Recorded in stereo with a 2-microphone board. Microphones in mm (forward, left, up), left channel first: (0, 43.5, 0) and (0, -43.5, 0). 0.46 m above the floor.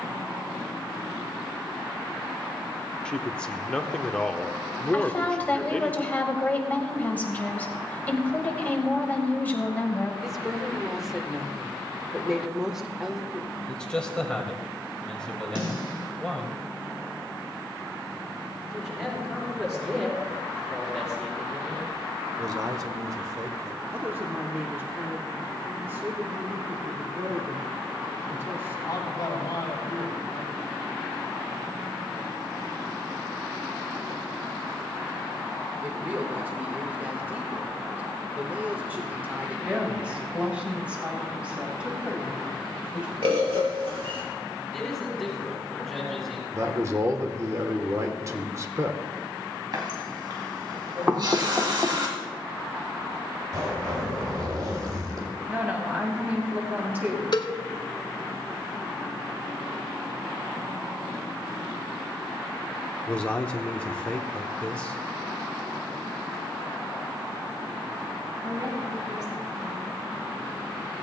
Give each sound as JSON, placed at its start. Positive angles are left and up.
{"t": 3.0, "sound": "a man speaking", "side_deg": 10, "distance_m": 0.7}
{"t": 4.9, "sound": "a woman speaking", "side_deg": 20, "distance_m": 2.0}
{"t": 10.2, "sound": "a woman speaking", "side_deg": -5, "distance_m": 1.4}
{"t": 13.7, "sound": "a man speaking", "side_deg": 10, "distance_m": 1.8}
{"t": 15.6, "sound": "a snare drum", "side_deg": -65, "distance_m": 4.0}
{"t": 18.7, "sound": "a man speaking", "side_deg": -5, "distance_m": 6.5}
{"t": 22.4, "sound": "a man speaking", "side_deg": -45, "distance_m": 1.0}
{"t": 23.9, "sound": "a woman speaking", "side_deg": -25, "distance_m": 1.0}
{"t": 28.9, "sound": "a man speaking", "side_deg": 45, "distance_m": 2.5}
{"t": 35.8, "sound": "a man speaking", "side_deg": -20, "distance_m": 1.4}
{"t": 39.6, "sound": "a woman speaking", "side_deg": -15, "distance_m": 3.5}
{"t": 43.2, "sound": "a bird", "side_deg": -85, "distance_m": 4.0}
{"t": 44.7, "sound": "a man speaking", "side_deg": 0, "distance_m": 7.0}
{"t": 46.5, "sound": "a man speaking", "side_deg": -35, "distance_m": 1.2}
{"t": 49.7, "sound": "a running tap", "side_deg": -55, "distance_m": 2.5}
{"t": 51.1, "sound": "knocking", "side_deg": -15, "distance_m": 1.1}
{"t": 53.5, "sound": "a zipper", "side_deg": -50, "distance_m": 3.0}
{"t": 55.5, "sound": "a woman speaking", "side_deg": -20, "distance_m": 3.0}
{"t": 57.3, "sound": "a cowbell", "side_deg": 60, "distance_m": 1.0}
{"t": 63.1, "sound": "a man speaking", "side_deg": 15, "distance_m": 0.9}
{"t": 68.4, "sound": "a woman speaking", "side_deg": -50, "distance_m": 3.5}